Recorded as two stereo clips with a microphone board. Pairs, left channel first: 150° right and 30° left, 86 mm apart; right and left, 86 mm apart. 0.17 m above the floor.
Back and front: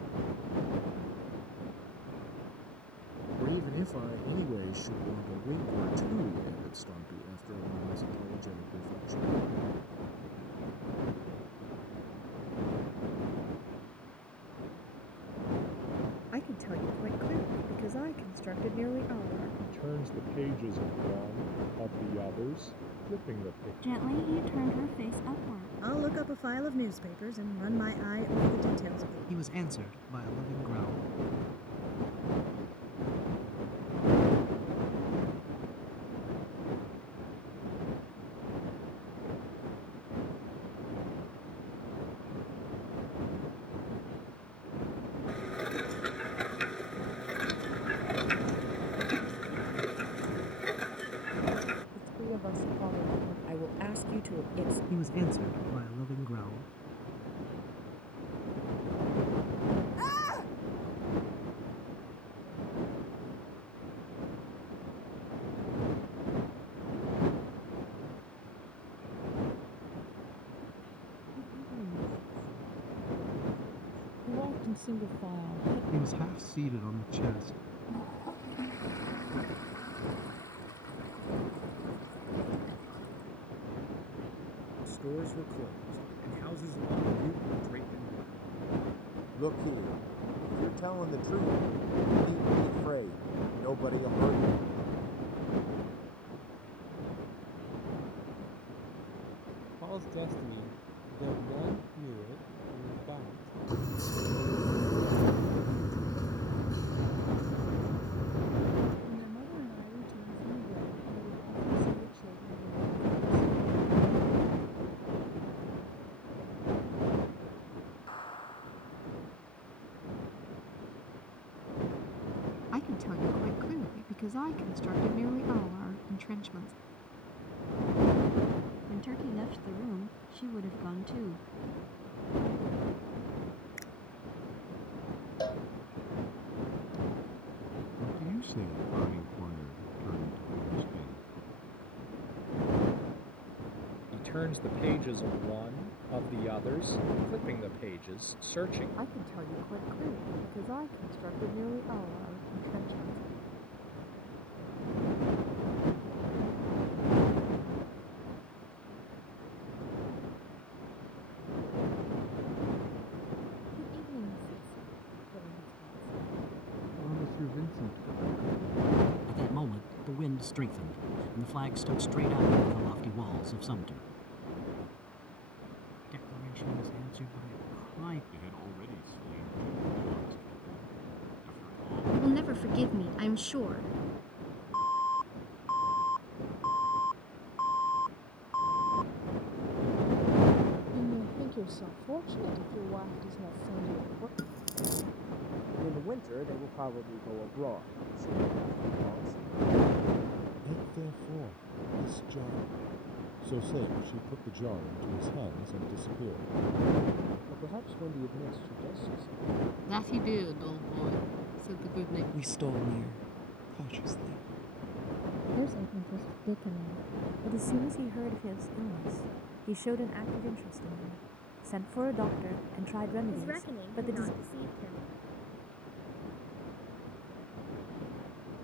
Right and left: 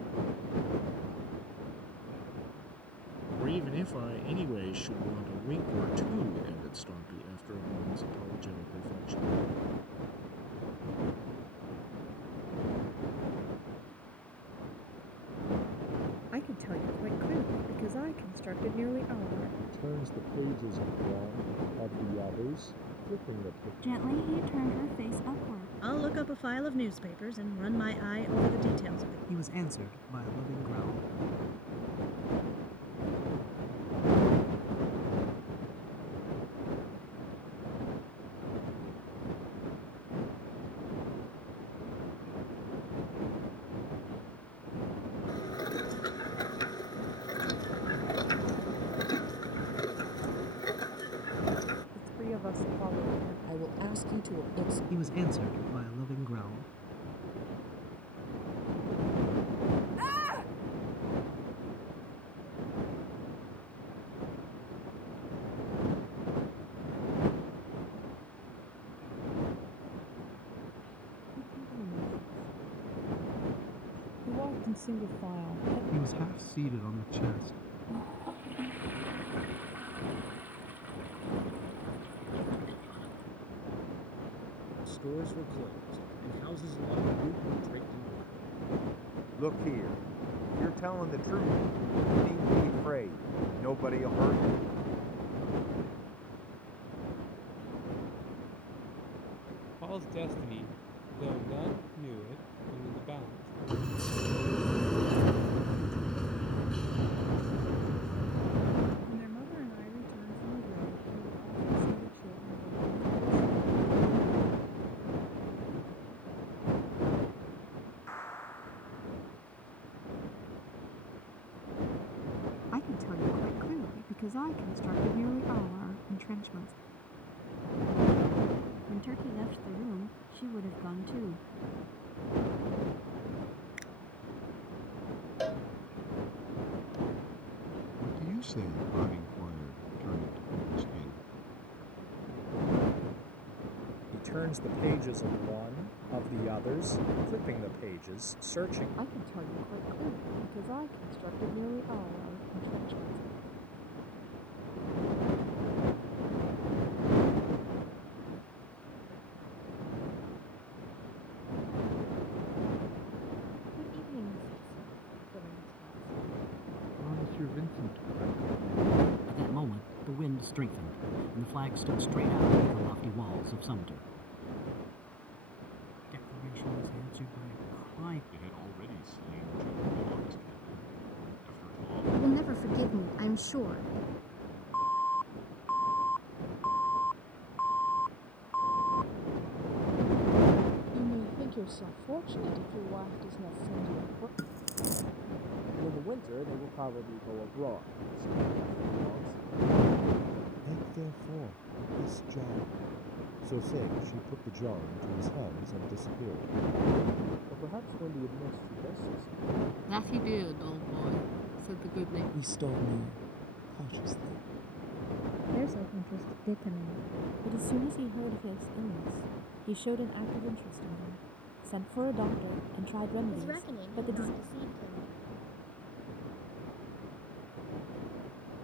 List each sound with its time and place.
3.4 s a man speaking: 10° left
16.3 s a woman speaking: 155° left
19.6 s a man speaking: 105° left
23.8 s a woman speaking: 115° right
25.8 s a woman speaking: 10° right
29.3 s a man speaking: 70° right
45.3 s dishes clattering: 65° right
52.0 s a woman speaking: 25° left
53.5 s a woman speaking: 100° left
54.9 s a man speaking: 170° left
60.0 s a scream: 160° left
71.3 s a woman speaking: 15° left
74.3 s a woman speaking: 30° left
75.9 s a man speaking: 35° right
77.9 s a toilet flushing: 160° left
84.9 s a man speaking: 95° right
89.4 s a man speaking: 160° right
99.8 s a man speaking: 5° right
103.7 s a sliding door: 170° right
109.1 s a woman speaking: 25° left
118.1 s a gunshot: 145° right
122.7 s a woman speaking: 65° right
128.9 s a woman speaking: 90° left
133.8 s a finger snap: 170° left
135.4 s a cowbell: straight behind
138.0 s a man speaking: 155° right
144.1 s a man speaking: 140° left
149.0 s a woman speaking: 70° left
163.8 s a woman speaking: 170° right
167.0 s a man speaking: 165° left
169.3 s a man speaking: 135° left
176.1 s a man speaking: 105° right
178.3 s a man speaking: 40° left
182.1 s a woman speaking: 55° right
184.7 s an alarm: 140° right
190.9 s a woman speaking: 70° left
194.4 s chewing: 135° right
195.8 s a man speaking: 80° left
200.7 s a man speaking: 45° left
207.5 s a man speaking: 40° left
209.9 s a woman speaking: 150° left
212.3 s a woman speaking: 115° left
215.5 s a woman speaking: 50° left
217.4 s a woman speaking: 90° left
223.3 s a woman speaking: 90° right